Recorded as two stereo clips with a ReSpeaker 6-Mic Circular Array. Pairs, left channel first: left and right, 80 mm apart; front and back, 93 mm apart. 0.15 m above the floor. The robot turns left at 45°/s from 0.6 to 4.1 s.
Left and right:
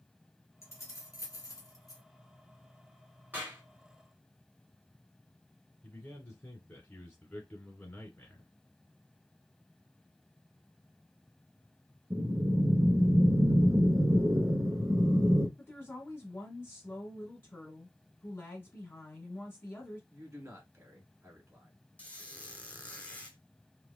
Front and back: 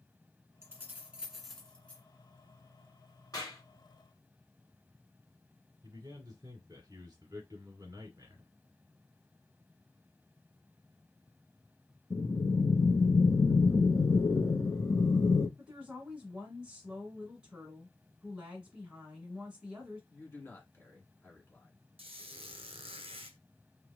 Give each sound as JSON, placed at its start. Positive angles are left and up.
{"t": 0.6, "sound": "keys jangling", "azimuth_deg": 125, "distance_m": 1.2}
{"t": 3.3, "sound": "a clap", "azimuth_deg": -30, "distance_m": 1.8}
{"t": 5.8, "sound": "a man speaking", "azimuth_deg": 145, "distance_m": 2.0}
{"t": 12.1, "sound": "breathing", "azimuth_deg": -50, "distance_m": 0.8}
{"t": 15.6, "sound": "a woman speaking", "azimuth_deg": 115, "distance_m": 1.4}
{"t": 20.1, "sound": "a man speaking", "azimuth_deg": -50, "distance_m": 1.9}
{"t": 22.0, "sound": "a squeak", "azimuth_deg": 165, "distance_m": 0.7}